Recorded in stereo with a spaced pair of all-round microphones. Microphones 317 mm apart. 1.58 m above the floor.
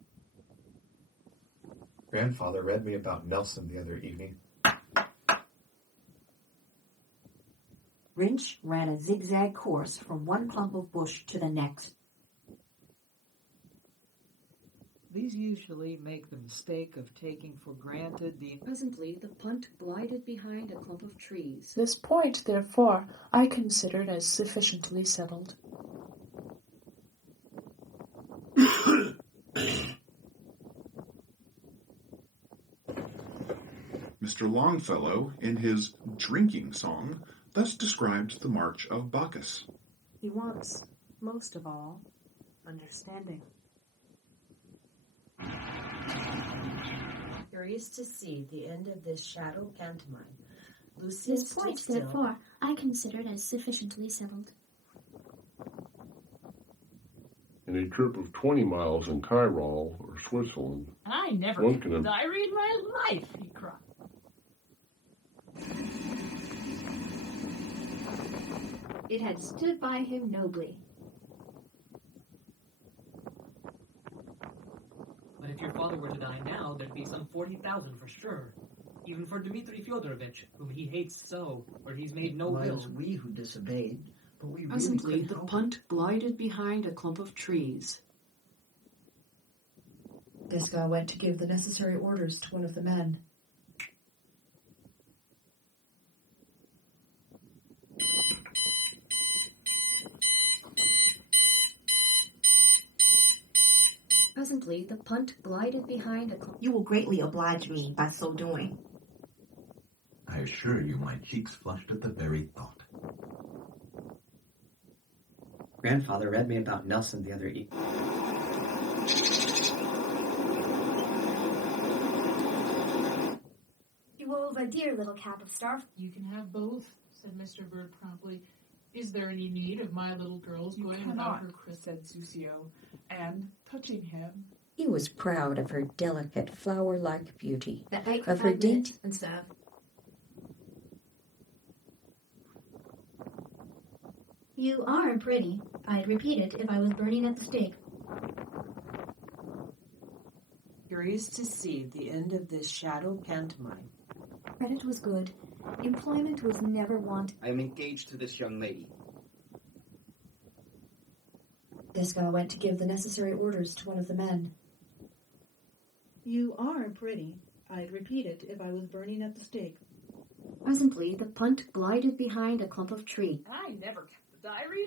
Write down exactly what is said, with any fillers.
Grandfather read me about Nelson the other evening. Grinch ran a zigzag course from one clump of bush to the next. These usually make the mistake of taking for granted the... Presently, the punt glided behind a clump of trees. This point, therefore, I considered as sufficiently settled. Mister Longfellow, in his drinking song, thus describes the march of Bacchus. He wants, most of all, understanding. Curious to see the end of this shadow pantomime, Lucius this point, still. Therefore, I considered as sufficiently settled. In a trip of twenty miles in Tyrol or Switzerland, I never read a diary in my life, he cried. It had stood by him nobly. But if your father were to die now, there'd be some forty thousand for sure. Even for Dmitri Fyodorovich, whom he hates so, where he's made no will. It was we who disobeyed, but we Presently, really the punt it. glided behind a clump of trees. Desgas went to give the necessary orders to one of the men. Presently, the punt glided behind a... Cl- you will greatly oblige me by so doing. I assure you my cheeks flushed at the very thought. Grandfather read me about Nelson the other evening. He wove a dear little cap of star... You can have both, said Mister Bird promptly. Is there any need of my little girl's you going about her Chris, said Susio, and, touching him... He was proud of her delicate, flower-like beauty, that of her dainty and stuff. You are pretty. I'd repeat it if I was burning at the stake. Curious to see the end of this shadow pantomime. Credit was good. Employment was never wanted. I am engaged to this young lady. Desgas went to give the necessary orders to one of the men. You are pretty. I'd repeat it if I was burning at the stake. Presently, the punt glided behind a clump of trees. I never kept the diary.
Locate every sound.
2.1 s a man speaking: 25° right (ahead or behind), 1.1 m
4.6 s knocking: 55° right (ahead or behind), 1.1 m
8.2 s a woman speaking: 65° right (ahead or behind), 1.7 m
15.1 s a man speaking: 60° right (ahead or behind), 0.5 m
18.7 s a woman speaking: 30° right (ahead or behind), 0.7 m
21.8 s a woman speaking: 15° right (ahead or behind), 0.6 m
28.6 s a cough: 40° right (ahead or behind), 0.9 m
32.9 s footsteps: 25° right (ahead or behind), 1.8 m; by 34.1 s 5° left (ahead or behind), 1.6 m
34.2 s a man speaking: 40° right (ahead or behind), 0.6 m
40.2 s a woman speaking: 10° left (ahead or behind), 0.6 m
45.4 s an explosion: 65° right (ahead or behind), 1.1 m
47.5 s a woman speaking: 45° right (ahead or behind), 1.1 m
51.3 s a woman speaking: 40° right (ahead or behind), 0.7 m
57.7 s a man speaking: 5° right (ahead or behind), 0.7 m
61.0 s a woman speaking: 50° left (ahead or behind), 0.7 m
65.5 s boiling: 30° right (ahead or behind), 1.9 m
69.1 s a woman speaking: 55° right (ahead or behind), 0.9 m
75.4 s a man speaking: 60° right (ahead or behind), 1.5 m
82.2 s a man speaking: 60° right (ahead or behind), 1.3 m
84.7 s a woman speaking: 65° right (ahead or behind), 0.8 m
90.5 s a woman speaking: 55° right (ahead or behind), 1.2 m
93.8 s a finger snap: 75° right (ahead or behind), 1.5 m
98.0 s an alarm clock: 30° right (ahead or behind), 1.0 m
104.4 s a woman speaking: 30° left (ahead or behind), 0.6 m
106.6 s a woman speaking: 60° right (ahead or behind), 1.4 m
110.3 s a man speaking: 75° right (ahead or behind), 1.6 m
115.8 s a man speaking: 40° right (ahead or behind), 1.0 m
117.7 s a bird: 60° left (ahead or behind), 0.6 m
124.2 s a woman speaking: 70° right (ahead or behind), 1.4 m
126.0 s a woman speaking: 75° right (ahead or behind), 1.5 m
130.8 s a woman speaking: 75° right (ahead or behind), 0.8 m
134.8 s a woman speaking: centre (ahead or behind), 0.6 m
137.9 s a woman speaking: 45° right (ahead or behind), 1.5 m
144.6 s a woman speaking: 55° right (ahead or behind), 1.2 m
150.9 s a woman speaking: 75° right (ahead or behind), 0.8 m
154.6 s a woman speaking: 70° right (ahead or behind), 0.7 m
157.4 s a man speaking: 55° right (ahead or behind), 1.1 m
161.9 s a woman speaking: 65° right (ahead or behind), 1.5 m
166.2 s a woman speaking: 20° left (ahead or behind), 0.5 m
170.7 s a woman speaking: 60° right (ahead or behind), 0.9 m
173.4 s a woman speaking: 10° right (ahead or behind), 0.9 m